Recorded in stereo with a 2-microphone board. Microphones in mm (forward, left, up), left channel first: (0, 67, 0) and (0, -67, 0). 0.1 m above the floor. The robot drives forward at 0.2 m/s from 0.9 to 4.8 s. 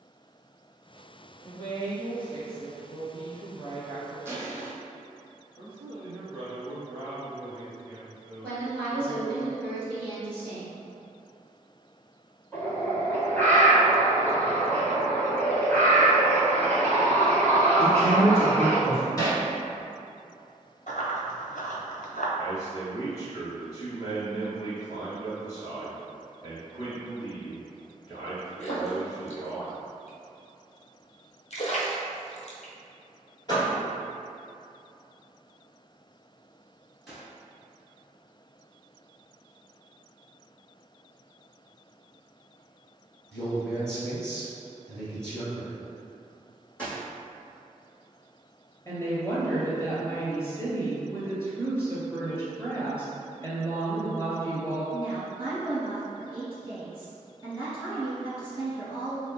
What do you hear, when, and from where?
1.4 s a woman speaking: 35° left (ahead or behind), 1.8 m; by 4.2 s 40° left (ahead or behind), 1.7 m
4.2 s crushing: 20° right (ahead or behind), 0.8 m
5.6 s a man speaking: 15° left (ahead or behind), 1.9 m
8.4 s a woman speaking: 10° left (ahead or behind), 2.0 m
12.5 s a bird: 15° left (ahead or behind), 0.8 m
17.8 s a man speaking: centre (ahead or behind), 1.2 m
19.2 s hammering: 25° left (ahead or behind), 1.3 m
20.9 s running footsteps: 70° left (ahead or behind), 1.5 m; by 22.3 s 85° left, 1.0 m
22.4 s a man speaking: 30° left (ahead or behind), 1.6 m
28.6 s a splash: 60° left (ahead or behind), 0.9 m
33.5 s a door slam: 30° left (ahead or behind), 1.4 m
37.1 s a gunshot: centre (ahead or behind), 1.3 m
43.3 s a man speaking: 5° left (ahead or behind), 1.3 m
46.8 s a gunshot: 10° left (ahead or behind), 1.0 m
48.9 s a woman speaking: 20° left (ahead or behind), 1.4 m
54.9 s a woman speaking: 15° right (ahead or behind), 1.2 m